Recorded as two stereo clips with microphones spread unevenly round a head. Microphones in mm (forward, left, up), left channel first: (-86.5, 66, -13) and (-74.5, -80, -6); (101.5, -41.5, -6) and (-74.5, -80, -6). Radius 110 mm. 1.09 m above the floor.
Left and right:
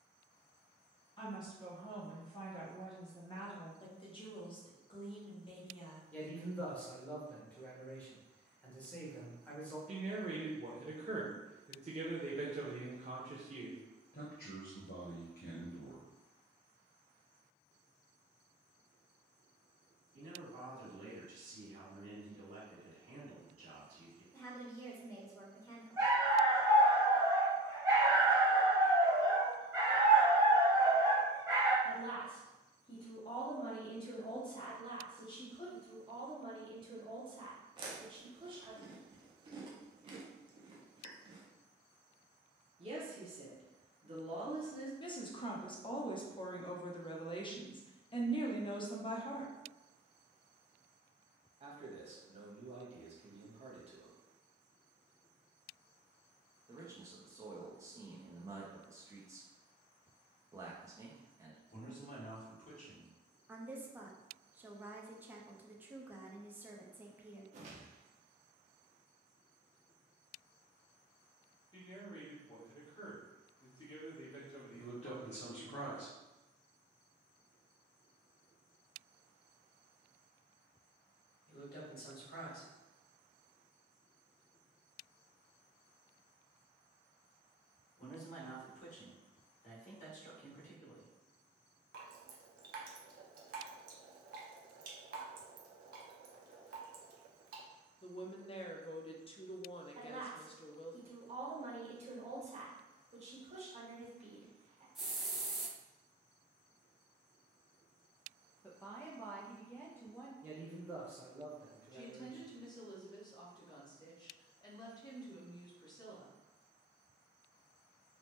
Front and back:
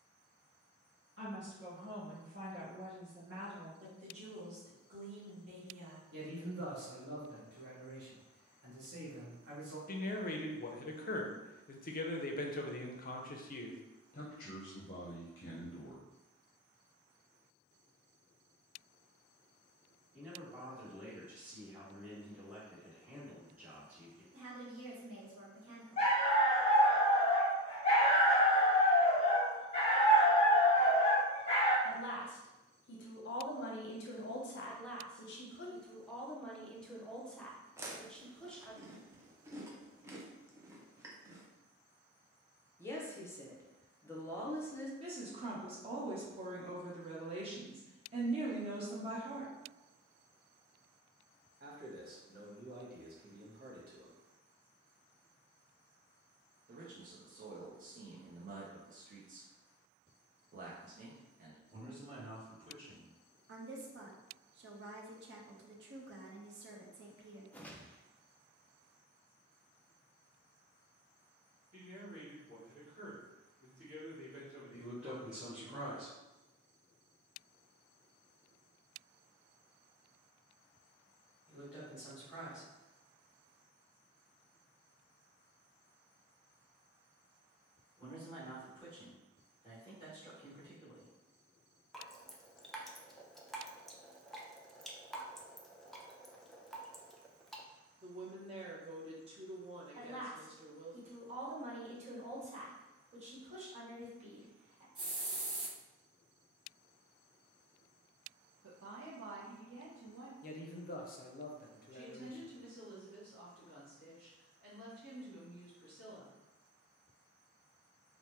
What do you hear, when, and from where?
1.2 s a woman speaking: 150° left, 1.9 m
3.8 s a woman speaking: 140° left, 0.8 m
6.1 s a man speaking: 170° left, 1.2 m
9.9 s a man speaking: 25° right, 0.5 m
14.1 s a man speaking: 65° left, 0.6 m
20.1 s a man speaking: 90° right, 1.4 m
24.3 s a woman speaking: 165° left, 1.2 m
26.0 s a dog barking: 25° right, 0.9 m
31.9 s a woman speaking: 30° left, 0.5 m
34.7 s a woman speaking: 70° right, 0.7 m
37.8 s chewing: 105° right, 0.5 m
42.8 s a woman speaking: 55° right, 0.7 m
45.0 s a woman speaking: 140° left, 0.6 m
51.6 s a man speaking: 130° right, 1.2 m
56.7 s a man speaking: 150° right, 0.6 m
61.7 s a man speaking: 125° left, 1.4 m
63.5 s a woman speaking: 165° right, 0.7 m
67.5 s a whoosh: 70° right, 0.5 m
71.7 s a man speaking: 150° left, 1.4 m
74.7 s a man speaking: 110° left, 0.7 m
81.5 s a man speaking: 105° left, 1.3 m
88.0 s a man speaking: 125° left, 1.5 m
91.9 s dripping: 75° right, 0.5 m
98.0 s a woman speaking: 135° left, 0.5 m
100.0 s a woman speaking: 120° right, 1.2 m
105.0 s a hiss: 175° right, 0.7 m
108.6 s a woman speaking: 170° left, 0.5 m
110.4 s a man speaking: 5° right, 0.5 m
111.9 s a woman speaking: 155° left, 1.1 m